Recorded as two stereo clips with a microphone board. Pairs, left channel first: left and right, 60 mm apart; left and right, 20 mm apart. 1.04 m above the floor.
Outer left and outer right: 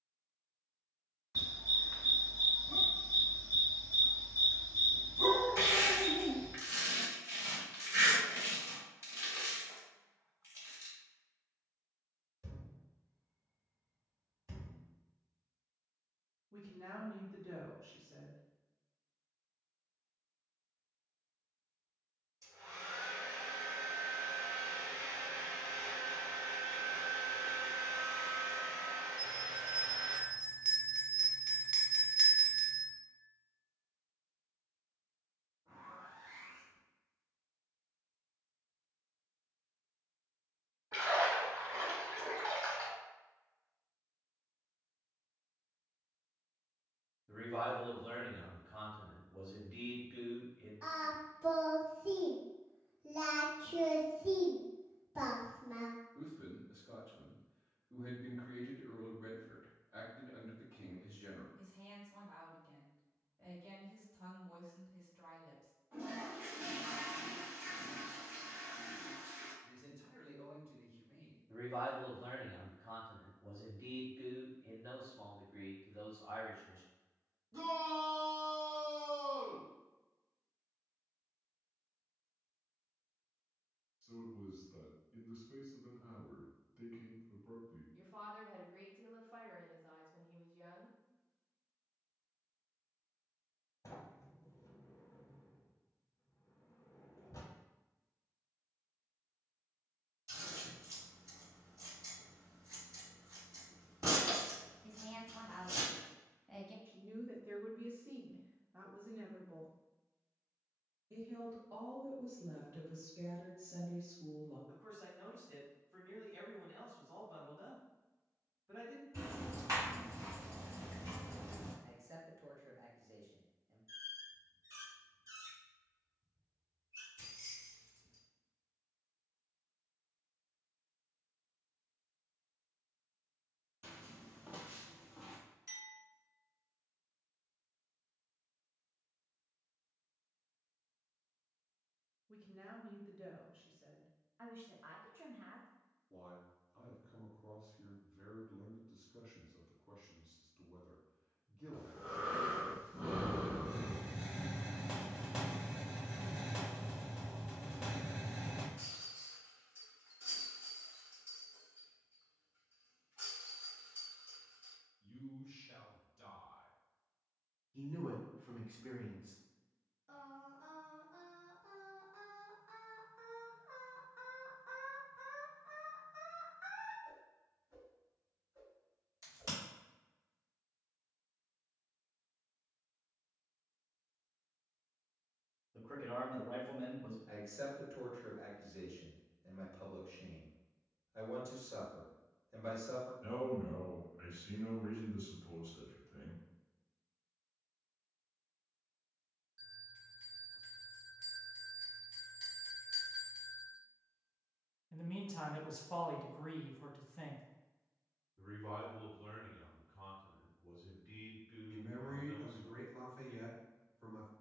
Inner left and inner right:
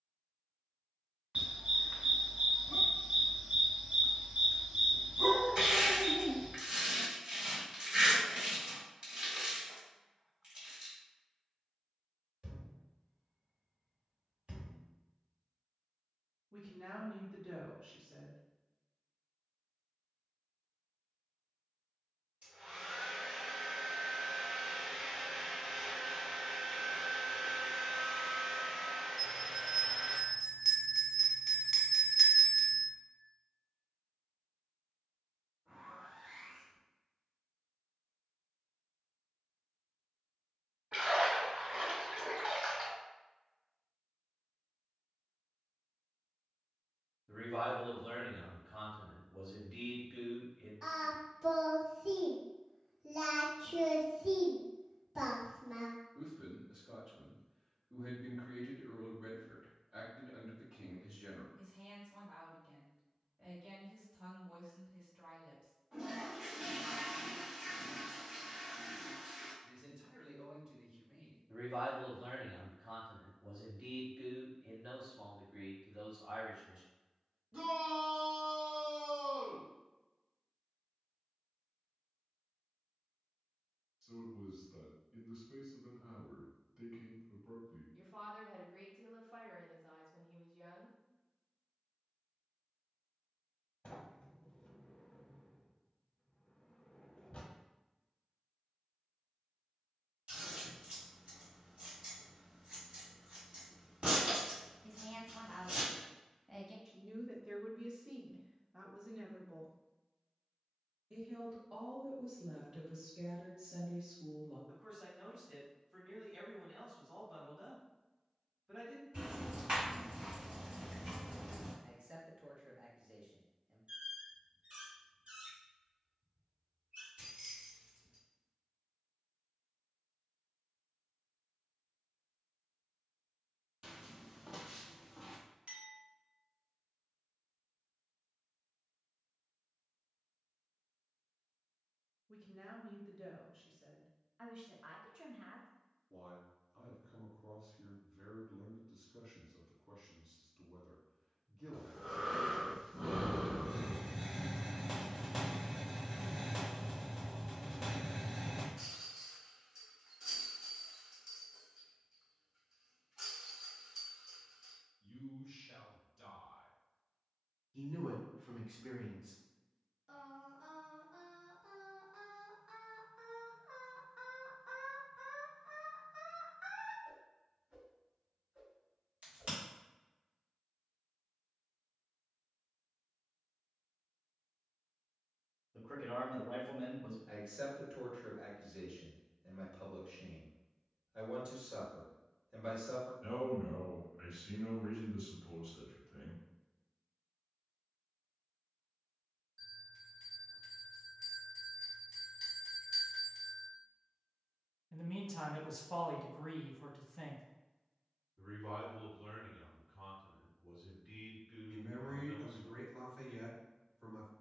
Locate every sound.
1.3 s a dog barking: 75° right (ahead or behind), 1.7 m
5.5 s crushing: 50° right (ahead or behind), 1.3 m
12.4 s a thud: 75° right (ahead or behind), 1.4 m
16.5 s a woman speaking: 65° right (ahead or behind), 1.2 m
22.4 s a hair dryer: 85° right, 1.3 m
29.2 s a bell: 20° right (ahead or behind), 0.6 m
35.6 s a zipper: 85° right, 1.4 m
40.9 s a splash: 65° right (ahead or behind), 1.7 m
47.3 s a man speaking: 25° right (ahead or behind), 1.1 m
50.8 s singing: 30° right (ahead or behind), 1.4 m
56.1 s a man speaking: 50° right (ahead or behind), 1.0 m
61.6 s a woman speaking: 65° right (ahead or behind), 1.6 m
65.9 s a toilet flushing: 30° right (ahead or behind), 0.8 m
69.6 s a man speaking: 40° right (ahead or behind), 1.2 m
71.5 s a man speaking: 50° right (ahead or behind), 1.2 m
77.5 s a shout: 75° right (ahead or behind), 1.6 m
84.0 s a man speaking: 25° right (ahead or behind), 1.4 m
87.9 s a woman speaking: 20° right (ahead or behind), 0.5 m
93.8 s a sliding door: 60° left (ahead or behind), 0.7 m
100.3 s scissors: 65° right (ahead or behind), 1.5 m
104.8 s a woman speaking: centre (ahead or behind), 0.7 m
106.8 s a woman speaking: 30° right (ahead or behind), 0.6 m
111.1 s a woman speaking: 55° right (ahead or behind), 0.9 m
114.7 s a man speaking: 45° right (ahead or behind), 1.3 m
119.1 s ticking: 65° right (ahead or behind), 1.7 m
121.8 s a man speaking: 60° right (ahead or behind), 0.8 m
123.9 s a squeak: 70° right (ahead or behind), 1.5 m
127.2 s keys jangling: 85° right, 1.5 m
133.8 s footsteps: 45° right (ahead or behind), 1.4 m; by 135.4 s 5° right (ahead or behind), 1.3 m
135.7 s a clink: 80° right, 1.4 m
142.3 s a woman speaking: 20° right (ahead or behind), 0.7 m
144.4 s a woman speaking: 40° right (ahead or behind), 0.6 m
146.1 s a man speaking: 15° right (ahead or behind), 1.3 m
151.7 s breathing: 20° right (ahead or behind), 0.6 m
153.6 s a hiss: 5° right (ahead or behind), 0.8 m
158.8 s a rattle: 35° right (ahead or behind), 1.0 m
165.0 s a man speaking: 25° right (ahead or behind), 1.4 m
167.7 s a man speaking: 30° right (ahead or behind), 0.9 m
170.1 s singing: 45° right (ahead or behind), 0.6 m
177.1 s a whoosh: 65° right (ahead or behind), 1.7 m
179.2 s a crack: 70° right (ahead or behind), 1.2 m
185.7 s a man speaking: 35° right (ahead or behind), 1.0 m
187.3 s a man speaking: 50° right (ahead or behind), 1.1 m
193.2 s a man speaking: 50° right (ahead or behind), 1.3 m
199.6 s a bell: 15° right (ahead or behind), 1.1 m
204.9 s a man speaking: 10° left (ahead or behind), 0.7 m
208.4 s a man speaking: 65° right (ahead or behind), 1.5 m
211.7 s a man speaking: 70° right (ahead or behind), 1.5 m